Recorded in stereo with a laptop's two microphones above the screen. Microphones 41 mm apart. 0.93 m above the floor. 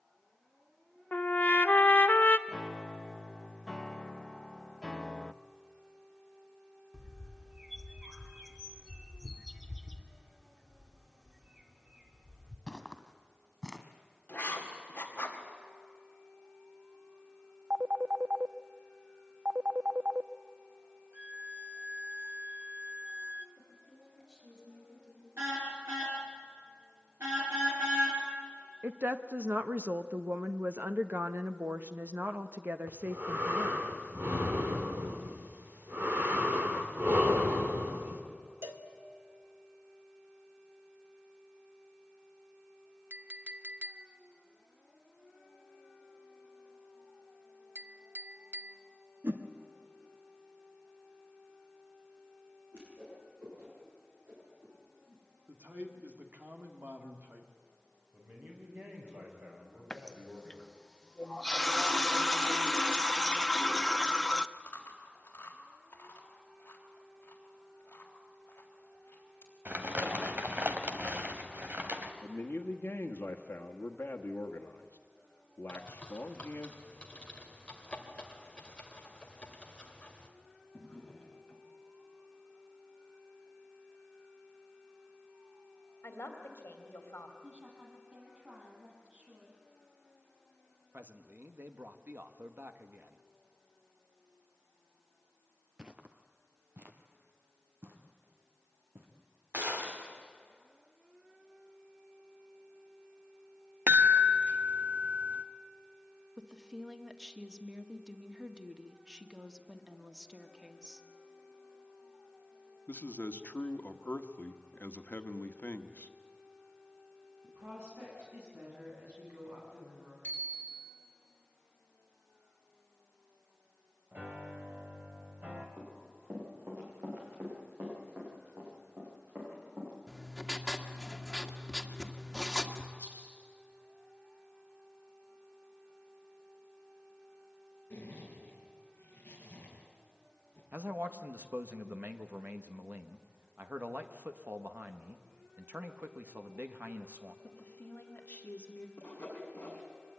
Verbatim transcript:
If death does not result, the woman who has undergone an abortion is not altogether safe from life. The type is a common modern type. The many of the gangs I found were badly organized. The many of the gangs I found were badly organized, lacked strong hands. I love the king, your father. He shall have a fair trial, rest assured. Presently, they brought the author back again. With the feeling that she is merely doing her duty, she goes up an endless staircase. This is as true of earthly as of heavenly things. The prospect is better as you go up the river. As I watched them disposing of the mangled remains of Maling, I heard a light footfall behind me, and turning quickly saw the big hyena swan. With the feeling that she is near.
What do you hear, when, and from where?
1.1 s a trumpet: 45° left (ahead or behind), 1.0 m
2.5 s a piano: 15° left (ahead or behind), 0.6 m
6.9 s a bird: 15° right (ahead or behind), 2.5 m
12.7 s footsteps: 15° left (ahead or behind), 2 m; by 13.8 s 5° right (ahead or behind), 2.5 m
14.3 s writing: 40° left (ahead or behind), 2.5 m
17.7 s a phone ringing: 75° right (ahead or behind), 0.6 m
21.1 s a violin: 45° right (ahead or behind), 0.9 m
23.6 s a woman speaking: 15° right (ahead or behind), 4.5 m
25.4 s a car horn: 70° right (ahead or behind), 8 m
28.8 s a woman speaking: 55° right (ahead or behind), 1.0 m
32.9 s breathing: 55° right (ahead or behind), 2 m
38.6 s a cowbell: 85° right, 1.8 m
43.1 s a clink: 55° right (ahead or behind), 1.2 m
49.2 s a whoosh: 65° right (ahead or behind), 1.7 m
52.7 s a whoosh: 85° right, 9.5 m
55.5 s a man speaking: 45° right (ahead or behind), 2.5 m
58.1 s a man speaking: 70° right (ahead or behind), 6 m
59.9 s a running tap: 15° left (ahead or behind), 0.9 m
64.6 s chewing: 55° left (ahead or behind), 3.5 m
69.7 s crumpling: 45° right (ahead or behind), 1.7 m
72.2 s a man speaking: 65° left (ahead or behind), 1.3 m
75.7 s a bird: 25° left (ahead or behind), 2 m
80.7 s a drawer: 15° left (ahead or behind), 2.5 m
86.0 s a man speaking: 75° left (ahead or behind), 2.5 m
87.4 s a woman speaking: 35° right (ahead or behind), 9.5 m
90.9 s a man speaking: 50° right (ahead or behind), 1.2 m
95.8 s footsteps: 20° right (ahead or behind), 1.0 m; by 99.1 s 75° right (ahead or behind), 4 m
99.5 s a gunshot: 60° right (ahead or behind), 3.5 m
103.9 s a chime: 45° right (ahead or behind), 1.1 m
106.4 s a woman speaking: 20° right (ahead or behind), 2.0 m
112.9 s a man speaking: 45° left (ahead or behind), 1.4 m
117.4 s a woman speaking: 80° right, 8 m
120.2 s a bicycle bell: 25° left (ahead or behind), 4.5 m
124.1 s a piano: 40° right (ahead or behind), 2.5 m
125.8 s running footsteps: 50° right (ahead or behind), 9 m; by 129.9 s 55° right (ahead or behind), 11 m
130.1 s writing: 5° right (ahead or behind), 2 m
133.0 s a rattle: 50° left (ahead or behind), 6.5 m
137.9 s a zipper: 35° left (ahead or behind), 4.5 m
140.7 s a man speaking: 50° right (ahead or behind), 1.4 m
147.4 s a woman speaking: 50° left (ahead or behind), 2 m
149.0 s sawing: 55° left (ahead or behind), 7.5 m